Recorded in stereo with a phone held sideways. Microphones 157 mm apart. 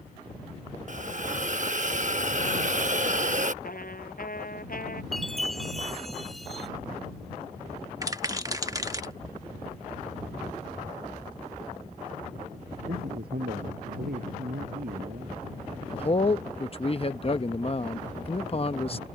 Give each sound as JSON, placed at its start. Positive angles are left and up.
{"t": 0.9, "sound": "a hiss", "side_deg": -50}
{"t": 3.6, "sound": "a trumpet", "side_deg": 65}
{"t": 5.1, "sound": "a chime", "side_deg": 0}
{"t": 8.0, "sound": "a rattle", "side_deg": -20}
{"t": 12.9, "sound": "a man speaking", "side_deg": -90}
{"t": 15.9, "sound": "a man speaking", "side_deg": 40}